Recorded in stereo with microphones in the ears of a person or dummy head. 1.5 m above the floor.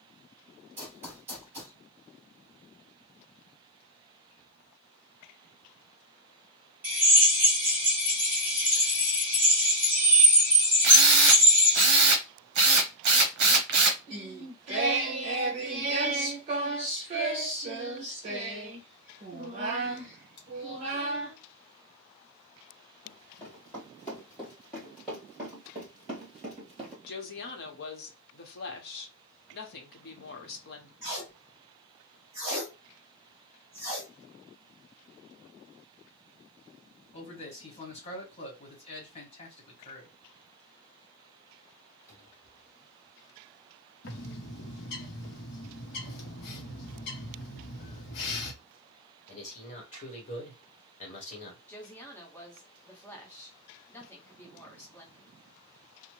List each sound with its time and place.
0.8 s running footsteps: 10° right (ahead or behind), 1.9 m
6.8 s a drill: 5° right (ahead or behind), 0.7 m
10.8 s a drill: 60° right (ahead or behind), 0.8 m
14.1 s singing: 30° right (ahead or behind), 1.3 m
20.4 s chewing: 30° left (ahead or behind), 0.7 m
23.1 s running footsteps: 20° left (ahead or behind), 2.0 m; by 27.0 s 20° right (ahead or behind), 1.6 m
27.1 s a woman speaking: 60° left (ahead or behind), 1.1 m
31.0 s tape being pulled: 10° right (ahead or behind), 1.6 m
37.1 s a man speaking: 35° left (ahead or behind), 1.4 m
42.1 s a cupboard door: 15° left (ahead or behind), 1.3 m
44.0 s a bird: 65° left (ahead or behind), 0.9 m
49.3 s a man speaking: 40° left (ahead or behind), 1.2 m
51.7 s a woman speaking: 15° left (ahead or behind), 1.2 m